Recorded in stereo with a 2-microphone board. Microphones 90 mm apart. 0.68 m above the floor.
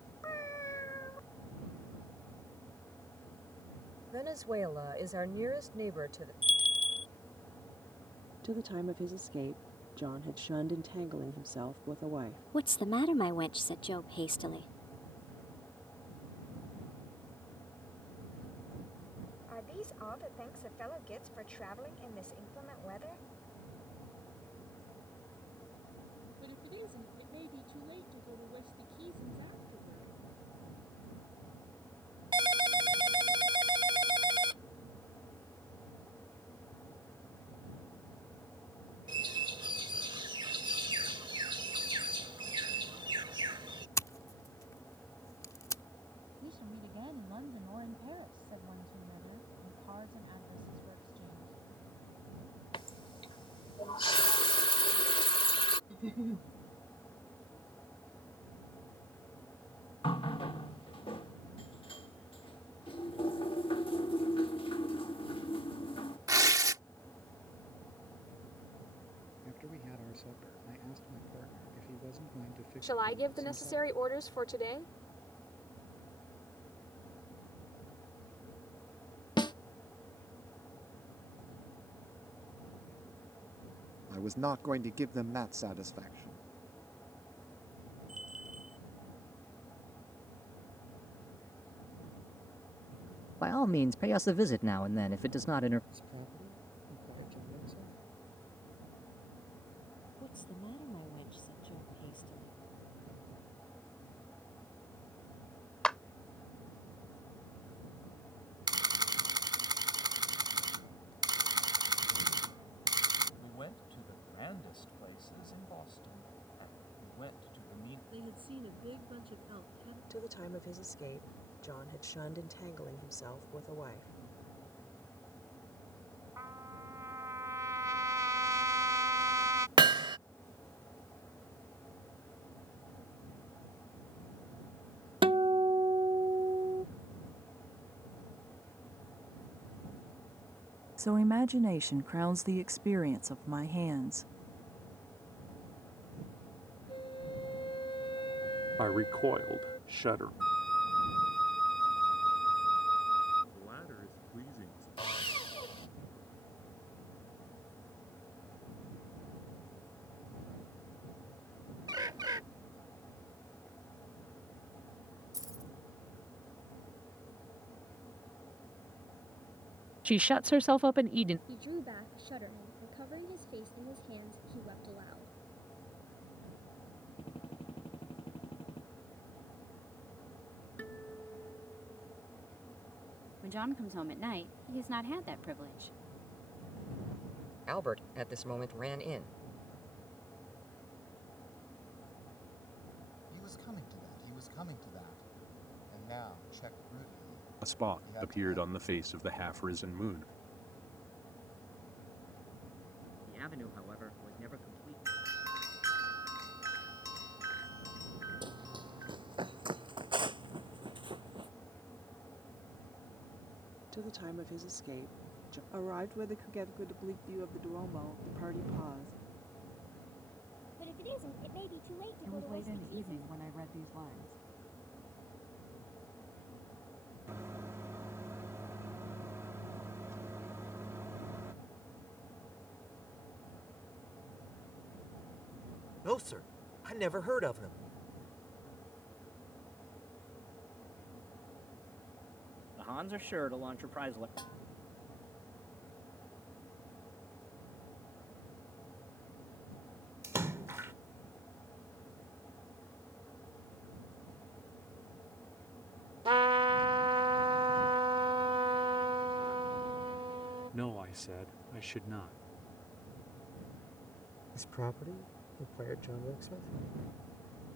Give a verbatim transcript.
Venezuela is our nearest neighbor to the... To the time of his escape, John had shunned entangling himself with a wife. "What's the matter, my wench?" said Job hastily. Are these all the thanks a fellow gets for traveling in this inclement weather? But if it isn't, it may be too late to go to West the Keysons afterward. "We shall meet again in London or in Paris," said one to another, and cards and addresses were exchanged. After we had our supper, I asked my partner if he wasn't going to fix... Shall I give the necessary orders for today? I was not going to give them that satisfaction. By all means, pay us a visit now and then if it does not inter... This property? Inquired John Windsor. "What's the matter, my wench?" said Job hastily. "We went to the grandest places in Boston, and we went to the mean..." They had seen a big bunch of elk headed... To the time of his escape, John had shunned entangling himself with a wife. So imagination crowns the experience of my hands. I recoiled, shuddering. The latter is pleasing. She shuts herself up in Eden. He drew back, shuddering, and covering his face in his hands, he wept aloud. When John comes home at night, he has not had that privilege. Albert, at this moment, ran in. He was coming to that, he was coming to that. And now, check brutally. A spot appeared on the face of the half-risen moon. The avenue, however, was never complete. To the time of his escape, arrived where they could get a good oblique view of the Duomo, the party paused. But if it isn't, it may be too late to go to It was late in the evening when I read these lines. No, sir. I never heard of them. The Hans are sure to launch reprisal. No, I said. I should not. This property? Inquired John Rokesmith.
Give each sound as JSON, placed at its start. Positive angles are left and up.
{"t": 0.2, "sound": "a cat meowing", "side_deg": 35}
{"t": 4.1, "sound": "a woman speaking", "side_deg": -45}
{"t": 6.4, "sound": "a bell", "side_deg": 70}
{"t": 8.4, "sound": "a woman speaking", "side_deg": -60}
{"t": 12.5, "sound": "a woman speaking", "side_deg": 65}
{"t": 19.5, "sound": "a woman speaking", "side_deg": 10}
{"t": 26.4, "sound": "a woman speaking", "side_deg": -65}
{"t": 32.3, "sound": "a ringtone", "side_deg": -55}
{"t": 39.1, "sound": "a bird", "side_deg": -55}
{"t": 44.0, "sound": "scissors", "side_deg": 35}
{"t": 46.4, "sound": "a woman speaking", "side_deg": -65}
{"t": 52.7, "sound": "a running tap", "side_deg": 75}
{"t": 55.9, "sound": "a giggle", "side_deg": -15}
{"t": 60.0, "sound": "a running tap", "side_deg": 75}
{"t": 66.3, "sound": "tearing paper", "side_deg": -40}
{"t": 69.4, "sound": "a man speaking", "side_deg": -10}
{"t": 72.8, "sound": "a woman speaking", "side_deg": 45}
{"t": 79.4, "sound": "a snare drum", "side_deg": 55}
{"t": 84.1, "sound": "a man speaking", "side_deg": -35}
{"t": 88.1, "sound": "a bell", "side_deg": -5}
{"t": 93.4, "sound": "a man speaking", "side_deg": 30}
{"t": 95.9, "sound": "a man speaking", "side_deg": -75}
{"t": 100.2, "sound": "a woman speaking", "side_deg": 60}
{"t": 105.8, "sound": "a clap", "side_deg": 10}
{"t": 108.7, "sound": "a camera shutter", "side_deg": -55}
{"t": 113.4, "sound": "a man speaking", "side_deg": 65}
{"t": 118.1, "sound": "a woman speaking", "side_deg": -75}
{"t": 120.1, "sound": "a woman speaking", "side_deg": 40}
{"t": 126.4, "sound": "a trumpet", "side_deg": -35}
{"t": 129.8, "sound": "hammering", "side_deg": -60}
{"t": 135.2, "sound": "a guitar", "side_deg": -75}
{"t": 141.0, "sound": "a woman speaking", "side_deg": -30}
{"t": 146.9, "sound": "a flute", "side_deg": 70}
{"t": 148.8, "sound": "a man speaking", "side_deg": -60}
{"t": 150.4, "sound": "a flute", "side_deg": 5}
{"t": 153.5, "sound": "a man speaking", "side_deg": 30}
{"t": 155.0, "sound": "sawing", "side_deg": 80}
{"t": 161.9, "sound": "a bird", "side_deg": -45}
{"t": 165.3, "sound": "keys jangling", "side_deg": -45}
{"t": 170.1, "sound": "a woman speaking", "side_deg": -15}
{"t": 171.5, "sound": "a woman speaking", "side_deg": -55}
{"t": 177.2, "sound": "a gunshot", "side_deg": 80}
{"t": 180.8, "sound": "a guitar", "side_deg": 15}
{"t": 183.4, "sound": "a woman speaking", "side_deg": -25}
{"t": 187.7, "sound": "a man speaking", "side_deg": -10}
{"t": 193.3, "sound": "a man speaking", "side_deg": 50}
{"t": 197.6, "sound": "a man speaking", "side_deg": -35}
{"t": 203.3, "sound": "a man speaking", "side_deg": -15}
{"t": 205.1, "sound": "a doorbell", "side_deg": -40}
{"t": 208.4, "sound": "running footsteps", "side_deg": -65}
{"t": 213.9, "sound": "a woman speaking", "side_deg": -45}
{"t": 215.7, "sound": "a woman speaking", "side_deg": -30}
{"t": 220.8, "sound": "a woman speaking", "side_deg": 25}
{"t": 222.2, "sound": "a woman speaking", "side_deg": -25}
{"t": 227.3, "sound": "a microwave", "side_deg": -30}
{"t": 236.0, "sound": "a man speaking", "side_deg": 5}
{"t": 242.8, "sound": "a man speaking", "side_deg": -20}
{"t": 244.4, "sound": "a snare drum", "side_deg": 60}
{"t": 250.2, "sound": "a splash", "side_deg": -30}
{"t": 256.2, "sound": "a trumpet", "side_deg": -70}
{"t": 260.7, "sound": "a man speaking", "side_deg": 5}
{"t": 264.6, "sound": "a man speaking", "side_deg": 35}